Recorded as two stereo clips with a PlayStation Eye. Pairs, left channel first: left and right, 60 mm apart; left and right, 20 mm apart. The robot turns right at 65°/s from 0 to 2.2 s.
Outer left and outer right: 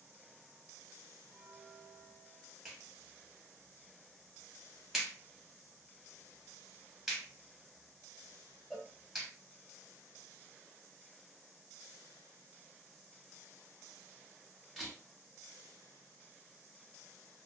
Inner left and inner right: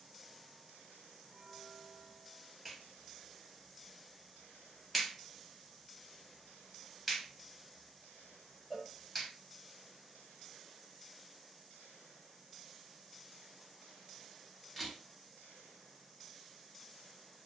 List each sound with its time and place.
1.3 s a bell: 10° right, 0.6 m; by 2.5 s 50° left, 0.6 m
2.6 s a clap: 5° right (ahead or behind), 1.1 m
8.7 s a cowbell: centre (ahead or behind), 0.6 m
14.8 s a camera shutter: centre (ahead or behind), 1.3 m